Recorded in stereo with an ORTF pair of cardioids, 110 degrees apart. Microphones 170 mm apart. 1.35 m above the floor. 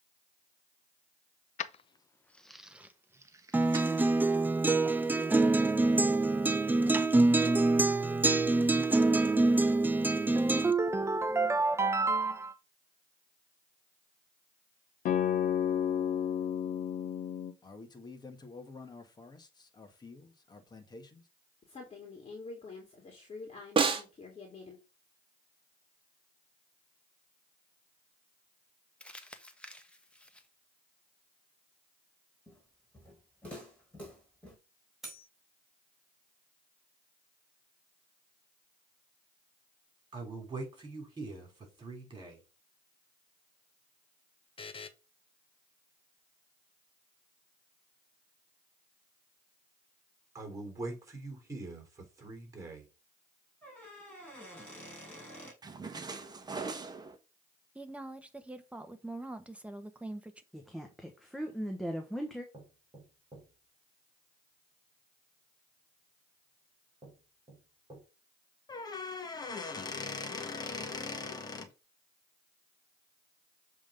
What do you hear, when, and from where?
1.6 s keys jangling: 50° left, 0.6 m; by 4.0 s 25° right, 1.7 m
3.5 s a guitar: 10° right, 0.5 m
10.3 s a ringtone: 15° right, 0.8 m
15.1 s a guitar: 65° left, 1.4 m
17.6 s a man speaking: 25° left, 1.7 m
21.6 s a woman speaking: 35° left, 2.5 m
23.8 s a snare drum: 30° right, 1.5 m
29.0 s crumpling: 5° left, 1.0 m
32.5 s footsteps: 10° left, 4.5 m
35.0 s cutlery clinking: straight ahead, 4.5 m
40.1 s a man speaking: 25° right, 5 m
44.6 s a buzzer: 30° left, 0.9 m
50.4 s a man speaking: 20° right, 3.5 m
53.6 s a squeak: 10° left, 5 m
55.6 s a splash: 25° right, 1.2 m
57.8 s a woman speaking: 5° right, 1.1 m
60.5 s a woman speaking: straight ahead, 1.2 m
62.5 s knocking: 25° right, 4 m
68.7 s a squeak: 25° left, 1.3 m